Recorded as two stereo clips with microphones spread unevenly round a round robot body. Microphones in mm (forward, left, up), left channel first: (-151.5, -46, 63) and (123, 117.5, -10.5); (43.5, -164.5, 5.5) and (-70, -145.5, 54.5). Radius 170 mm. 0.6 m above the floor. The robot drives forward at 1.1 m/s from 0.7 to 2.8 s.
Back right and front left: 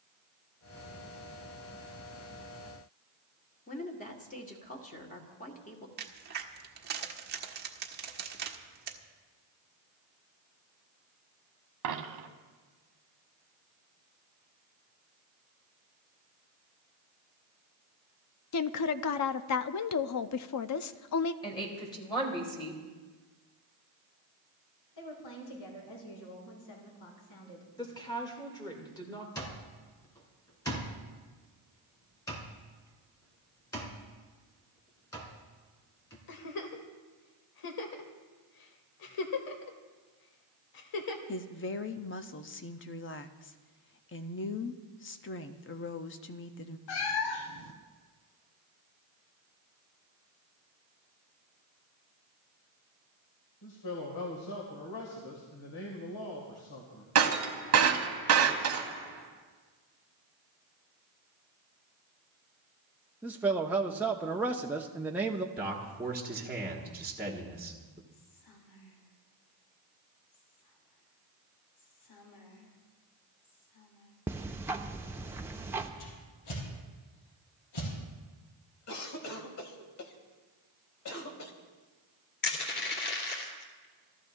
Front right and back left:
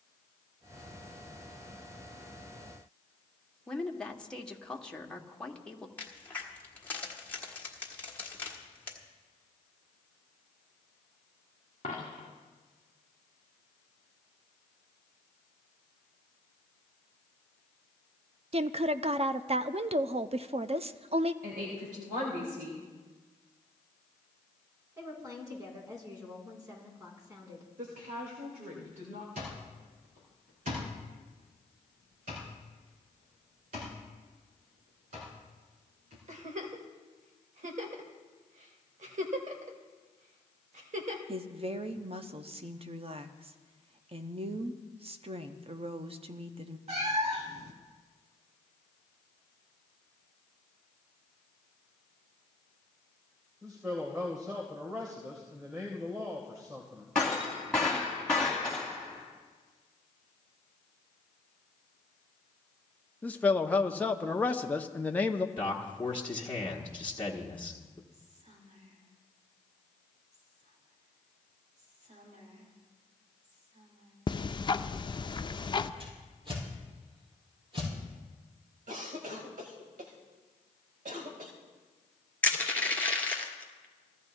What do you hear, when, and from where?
3.7 s a woman speaking: 75° right, 1.7 m
6.0 s a crack: 25° left, 1.4 m
11.8 s a dropped coin: 65° left, 1.5 m
18.5 s a woman speaking: 150° right, 0.6 m
21.4 s a woman speaking: 130° left, 3.5 m
25.0 s a woman speaking: 125° right, 6 m
27.8 s a woman speaking: 125° left, 2.5 m
29.4 s an alarm clock: 130° left, 3.5 m
36.3 s a giggle: 175° right, 1.7 m
41.3 s a woman speaking: 175° right, 0.8 m
46.9 s a cat meowing: 160° right, 1.9 m
53.6 s a man speaking: 120° right, 2.5 m
57.1 s breaking glass: 75° left, 1.8 m
63.2 s a man speaking: 30° right, 0.7 m
65.6 s a man speaking: 35° right, 1.4 m
68.1 s whispering: 165° right, 5.5 m
74.3 s ticking: 45° right, 0.7 m
76.0 s a whoosh: 150° right, 6 m
78.9 s a cough: 170° left, 3 m
82.4 s crushing: 90° right, 3 m